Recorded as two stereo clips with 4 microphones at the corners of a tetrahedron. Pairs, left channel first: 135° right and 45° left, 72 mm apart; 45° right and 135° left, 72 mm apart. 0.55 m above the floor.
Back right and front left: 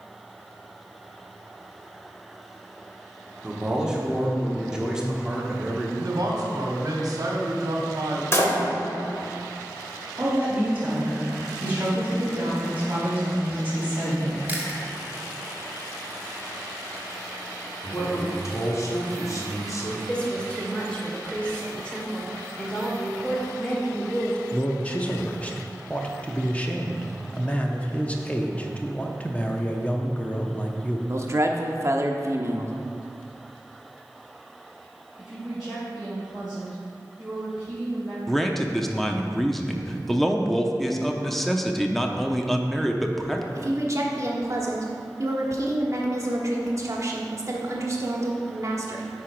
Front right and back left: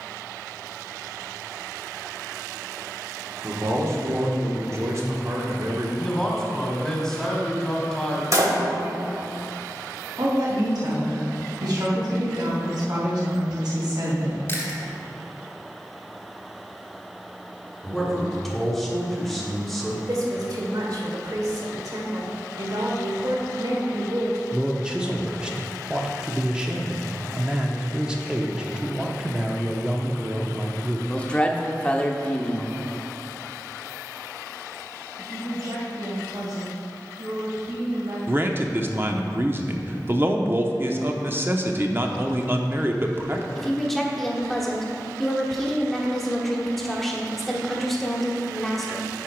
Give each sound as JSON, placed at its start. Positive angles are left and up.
{"t": 3.4, "sound": "a man speaking", "azimuth_deg": 120, "distance_m": 1.3}
{"t": 6.0, "sound": "a man speaking", "azimuth_deg": 40, "distance_m": 1.4}
{"t": 8.3, "sound": "a door slam", "azimuth_deg": 170, "distance_m": 1.6}
{"t": 10.2, "sound": "a woman speaking", "azimuth_deg": 110, "distance_m": 3.0}
{"t": 14.5, "sound": "chewing", "azimuth_deg": -15, "distance_m": 1.4}
{"t": 17.8, "sound": "a man speaking", "azimuth_deg": -130, "distance_m": 1.3}
{"t": 20.1, "sound": "a woman speaking", "azimuth_deg": 150, "distance_m": 1.8}
{"t": 24.5, "sound": "a man speaking", "azimuth_deg": -170, "distance_m": 0.7}
{"t": 31.1, "sound": "a man speaking", "azimuth_deg": 20, "distance_m": 0.8}
{"t": 35.2, "sound": "a woman speaking", "azimuth_deg": 130, "distance_m": 2.5}
{"t": 38.3, "sound": "a man speaking", "azimuth_deg": 140, "distance_m": 0.7}
{"t": 43.5, "sound": "a woman speaking", "azimuth_deg": 40, "distance_m": 1.2}